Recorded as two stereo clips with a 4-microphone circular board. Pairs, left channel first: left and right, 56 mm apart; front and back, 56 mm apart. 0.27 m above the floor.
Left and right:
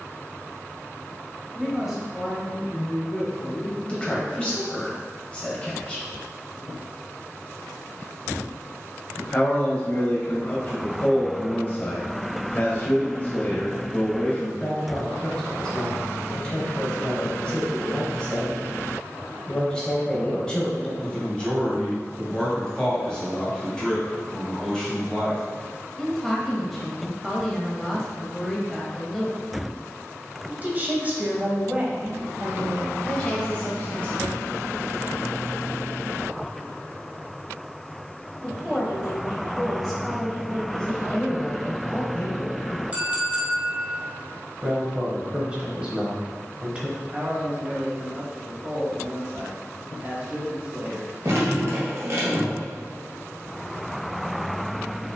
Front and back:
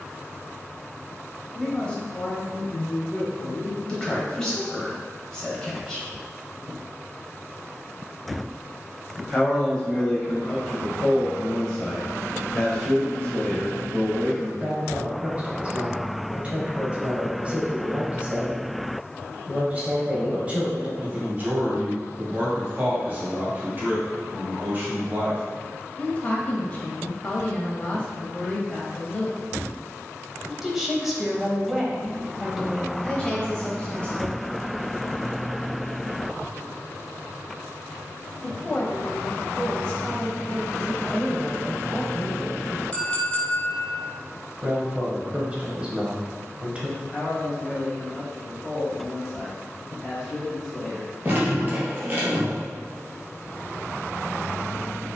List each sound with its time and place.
1.6 s a man speaking: 90° right, 1.0 m; by 3.8 s 30° left, 2.5 m
3.9 s a woman speaking: 60° left, 1.4 m
9.2 s a man speaking: 60° left, 1.1 m
14.6 s a woman speaking: 150° left, 1.1 m
21.0 s a man speaking: 155° left, 1.9 m
26.0 s a woman speaking: 10° left, 1.0 m
30.5 s a woman speaking: 100° right, 1.0 m
33.0 s a woman speaking: 40° left, 1.4 m
38.4 s a woman speaking: 15° left, 0.9 m
40.8 s a woman speaking: 45° left, 0.9 m
42.9 s a clink: 50° right, 1.1 m
44.6 s a woman speaking: 140° right, 1.0 m
47.0 s a man speaking: 90° right, 1.2 m
51.2 s dripping: 125° right, 1.8 m